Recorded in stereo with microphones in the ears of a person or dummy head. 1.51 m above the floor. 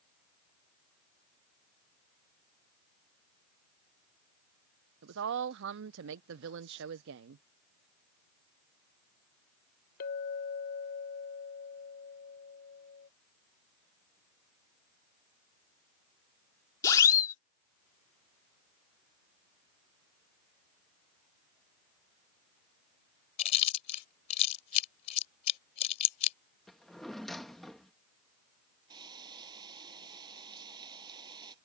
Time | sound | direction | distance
5.0 | a woman speaking | 75° right (ahead or behind) | ?
10.0 | a clink | 60° left (ahead or behind) | ?
16.8 | a siren | 15° left (ahead or behind) | ?
23.4 | chewing | 35° left (ahead or behind) | ?
26.7 | a drawer | 5° left (ahead or behind) | ?
28.9 | frying | 20° right (ahead or behind) | ?